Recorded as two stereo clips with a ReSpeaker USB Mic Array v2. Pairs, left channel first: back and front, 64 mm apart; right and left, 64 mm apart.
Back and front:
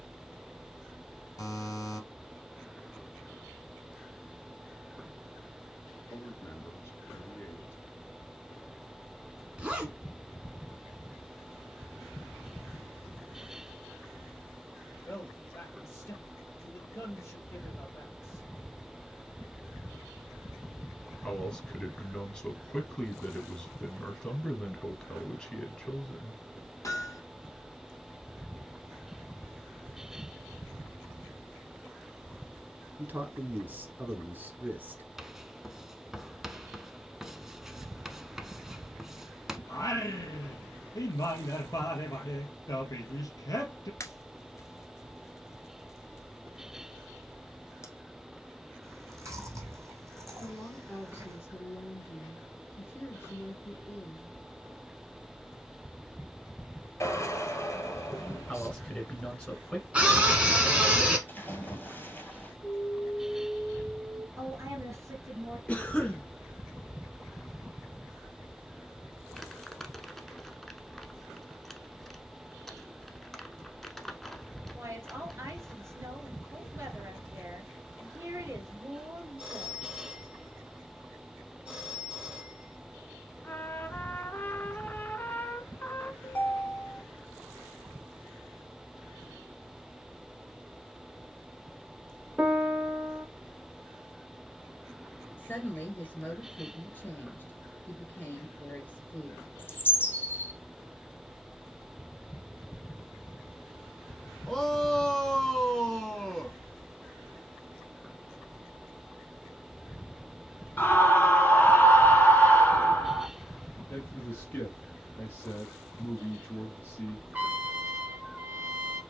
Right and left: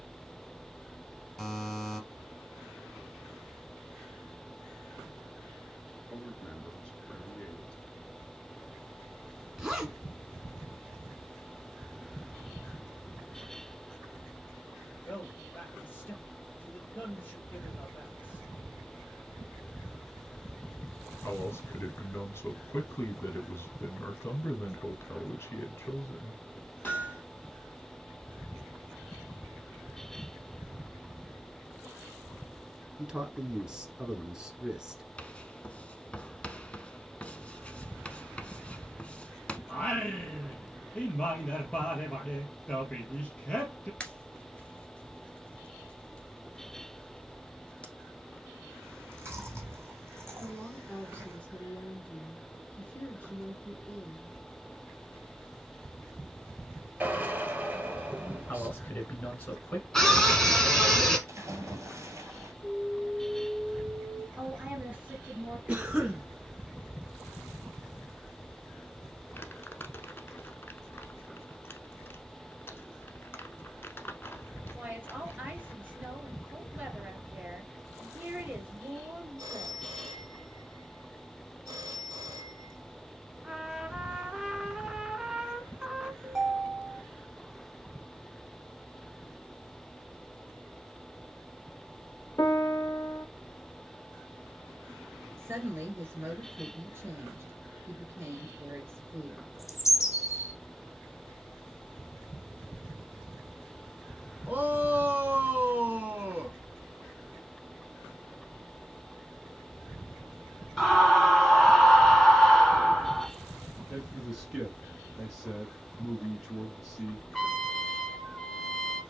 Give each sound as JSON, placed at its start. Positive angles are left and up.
{"t": 1.4, "sound": "a buzzer", "azimuth_deg": -170, "distance_m": 3.0}
{"t": 6.1, "sound": "a man speaking", "azimuth_deg": -160, "distance_m": 1.9}
{"t": 9.6, "sound": "a zipper", "azimuth_deg": 30, "distance_m": 1.5}
{"t": 14.8, "sound": "a man speaking", "azimuth_deg": -145, "distance_m": 2.5}
{"t": 21.2, "sound": "a man speaking", "azimuth_deg": -110, "distance_m": 1.6}
{"t": 26.8, "sound": "hammering", "azimuth_deg": -150, "distance_m": 2.0}
{"t": 33.0, "sound": "a man speaking", "azimuth_deg": 25, "distance_m": 1.2}
{"t": 35.2, "sound": "writing", "azimuth_deg": -75, "distance_m": 0.7}
{"t": 39.7, "sound": "singing", "azimuth_deg": -160, "distance_m": 1.9}
{"t": 44.0, "sound": "a pop", "azimuth_deg": -160, "distance_m": 1.2}
{"t": 48.8, "sound": "chewing", "azimuth_deg": 40, "distance_m": 2.0}
{"t": 50.4, "sound": "a woman speaking", "azimuth_deg": -150, "distance_m": 1.9}
{"t": 57.0, "sound": "a drill", "azimuth_deg": 150, "distance_m": 1.7}
{"t": 58.5, "sound": "a man speaking", "azimuth_deg": -125, "distance_m": 1.9}
{"t": 59.9, "sound": "a scream", "azimuth_deg": -25, "distance_m": 1.8}
{"t": 61.3, "sound": "a splash", "azimuth_deg": 125, "distance_m": 1.6}
{"t": 62.6, "sound": "an alarm", "azimuth_deg": -175, "distance_m": 3.5}
{"t": 64.4, "sound": "a woman speaking", "azimuth_deg": 25, "distance_m": 2.5}
{"t": 65.7, "sound": "a cough", "azimuth_deg": 135, "distance_m": 1.3}
{"t": 69.3, "sound": "crumpling", "azimuth_deg": -100, "distance_m": 0.8}
{"t": 74.7, "sound": "a woman speaking", "azimuth_deg": 30, "distance_m": 2.5}
{"t": 79.4, "sound": "a phone ringing", "azimuth_deg": 80, "distance_m": 2.5}
{"t": 83.4, "sound": "a trumpet", "azimuth_deg": 155, "distance_m": 0.7}
{"t": 86.2, "sound": "a ringtone", "azimuth_deg": 160, "distance_m": 0.7}
{"t": 92.4, "sound": "a piano", "azimuth_deg": -60, "distance_m": 0.5}
{"t": 95.3, "sound": "a woman speaking", "azimuth_deg": 130, "distance_m": 1.9}
{"t": 99.6, "sound": "a bird", "azimuth_deg": -125, "distance_m": 0.8}
{"t": 104.5, "sound": "a shout", "azimuth_deg": 105, "distance_m": 1.1}
{"t": 110.8, "sound": "a scream", "azimuth_deg": -165, "distance_m": 1.4}
{"t": 113.9, "sound": "a man speaking", "azimuth_deg": 175, "distance_m": 1.8}
{"t": 117.3, "sound": "a trumpet", "azimuth_deg": -5, "distance_m": 1.6}